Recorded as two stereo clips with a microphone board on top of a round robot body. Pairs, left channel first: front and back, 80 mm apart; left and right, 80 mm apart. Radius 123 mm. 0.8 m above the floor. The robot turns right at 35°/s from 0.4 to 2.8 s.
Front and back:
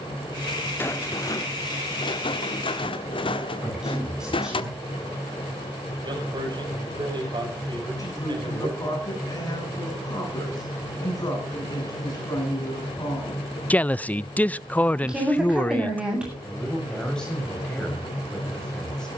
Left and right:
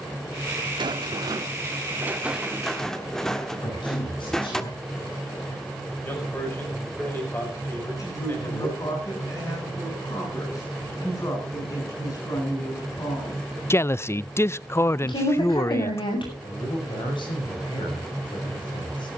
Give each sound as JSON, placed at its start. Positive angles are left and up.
{"t": 0.8, "sound": "a rattle", "azimuth_deg": -65, "distance_m": 1.3}
{"t": 3.6, "sound": "a man speaking", "azimuth_deg": 100, "distance_m": 9.5}
{"t": 6.0, "sound": "a man speaking", "azimuth_deg": 150, "distance_m": 7.0}
{"t": 8.0, "sound": "a woman speaking", "azimuth_deg": 45, "distance_m": 9.5}
{"t": 13.7, "sound": "a man speaking", "azimuth_deg": 60, "distance_m": 0.5}
{"t": 15.0, "sound": "a woman speaking", "azimuth_deg": 100, "distance_m": 8.0}
{"t": 16.4, "sound": "a man speaking", "azimuth_deg": 80, "distance_m": 7.0}